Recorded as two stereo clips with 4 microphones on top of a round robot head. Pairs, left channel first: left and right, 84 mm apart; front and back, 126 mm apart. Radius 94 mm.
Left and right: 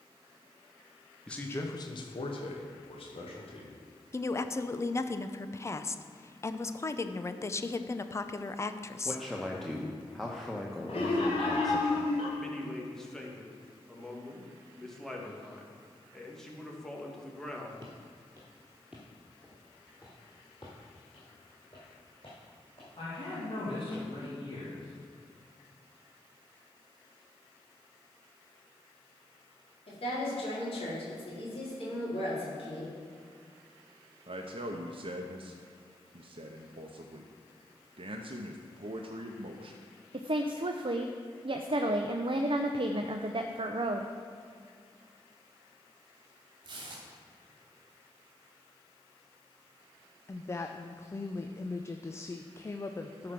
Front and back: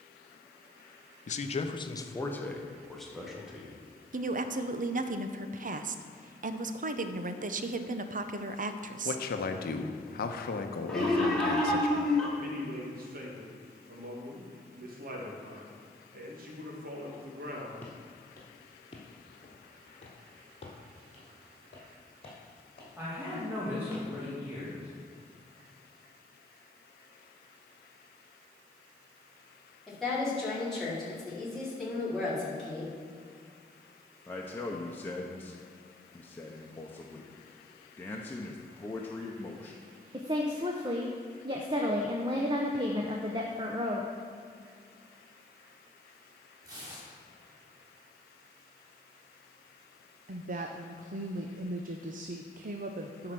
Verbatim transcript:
You see, Jefferson's forte, or specialty, he knew absolutely nothing of her past, and was quite ignorant that she had been a popular actress. What shall I do? How shall I go over and et cetera? Minnie Lee's fainted a moment, Miss Lightertime, and she would have fallen to the ground. I have noticed of late years. If that is joining church, it's the easiest thing in the world, said Kate. I tell you, Sadness, he said impulsively, dancing is the poetry of motion. It sank swiftly, yet steadily, and landed on the pavement of the Deptford Road. And that uncleanly image of deceit came up and thrust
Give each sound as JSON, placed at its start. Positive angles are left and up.
{"t": 1.3, "sound": "a man speaking", "azimuth_deg": 10, "distance_m": 0.8}
{"t": 4.1, "sound": "a woman speaking", "azimuth_deg": 150, "distance_m": 0.6}
{"t": 9.1, "sound": "a man speaking", "azimuth_deg": 0, "distance_m": 0.8}
{"t": 10.9, "sound": "laughter", "azimuth_deg": 85, "distance_m": 3.0}
{"t": 12.4, "sound": "a man speaking", "azimuth_deg": 175, "distance_m": 2.0}
{"t": 17.8, "sound": "footsteps", "azimuth_deg": -75, "distance_m": 1.6}
{"t": 23.0, "sound": "a man speaking", "azimuth_deg": 105, "distance_m": 2.5}
{"t": 29.9, "sound": "a woman speaking", "azimuth_deg": 85, "distance_m": 4.0}
{"t": 34.3, "sound": "a man speaking", "azimuth_deg": -80, "distance_m": 0.7}
{"t": 40.1, "sound": "a woman speaking", "azimuth_deg": -120, "distance_m": 0.6}
{"t": 46.6, "sound": "tearing paper", "azimuth_deg": -115, "distance_m": 2.0}
{"t": 50.3, "sound": "a woman speaking", "azimuth_deg": 155, "distance_m": 0.6}